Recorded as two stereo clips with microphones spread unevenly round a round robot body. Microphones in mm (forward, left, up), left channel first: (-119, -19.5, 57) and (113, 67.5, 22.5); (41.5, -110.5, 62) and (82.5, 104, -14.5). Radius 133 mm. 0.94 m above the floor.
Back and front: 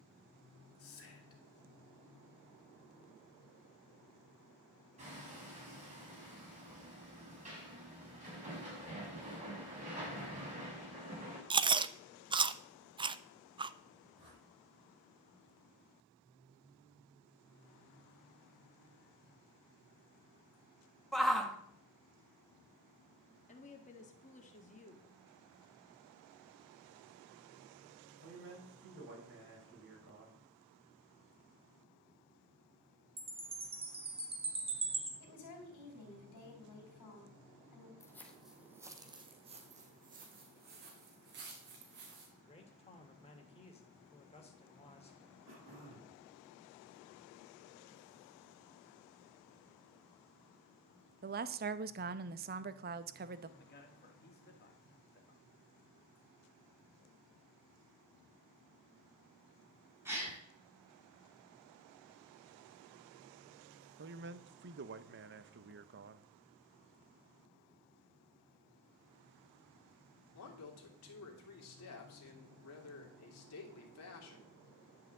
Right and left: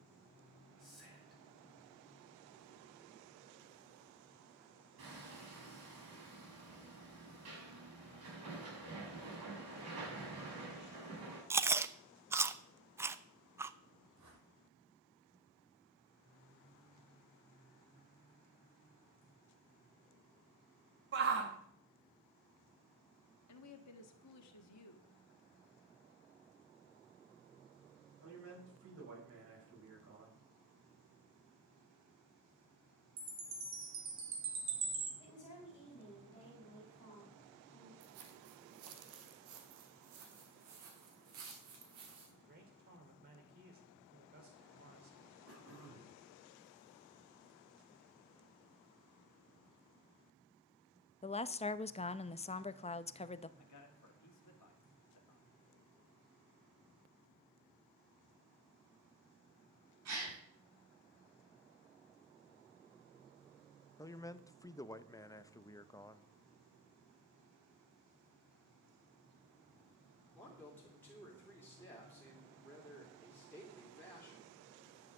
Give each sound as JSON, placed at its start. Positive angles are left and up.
{"t": 0.8, "sound": "whispering", "azimuth_deg": 165, "distance_m": 3.0}
{"t": 5.0, "sound": "hammering", "azimuth_deg": 85, "distance_m": 6.0}
{"t": 11.5, "sound": "chewing", "azimuth_deg": 55, "distance_m": 0.5}
{"t": 14.2, "sound": "a whoosh", "azimuth_deg": 90, "distance_m": 6.0}
{"t": 21.1, "sound": "a shout", "azimuth_deg": 110, "distance_m": 1.7}
{"t": 23.5, "sound": "a woman speaking", "azimuth_deg": -95, "distance_m": 1.7}
{"t": 28.2, "sound": "a man speaking", "azimuth_deg": 65, "distance_m": 6.0}
{"t": 33.2, "sound": "a chime", "azimuth_deg": 90, "distance_m": 2.5}
{"t": 35.2, "sound": "a woman speaking", "azimuth_deg": -175, "distance_m": 3.5}
{"t": 38.0, "sound": "footsteps", "azimuth_deg": 130, "distance_m": 1.5}
{"t": 42.4, "sound": "a man speaking", "azimuth_deg": 130, "distance_m": 2.5}
{"t": 45.5, "sound": "throat clearing", "azimuth_deg": 60, "distance_m": 7.0}
{"t": 51.2, "sound": "a woman speaking", "azimuth_deg": -30, "distance_m": 0.7}
{"t": 53.6, "sound": "a man speaking", "azimuth_deg": -105, "distance_m": 2.0}
{"t": 60.0, "sound": "a gasp", "azimuth_deg": 100, "distance_m": 5.0}
{"t": 64.0, "sound": "a man speaking", "azimuth_deg": -15, "distance_m": 0.8}
{"t": 70.3, "sound": "a man speaking", "azimuth_deg": 175, "distance_m": 3.0}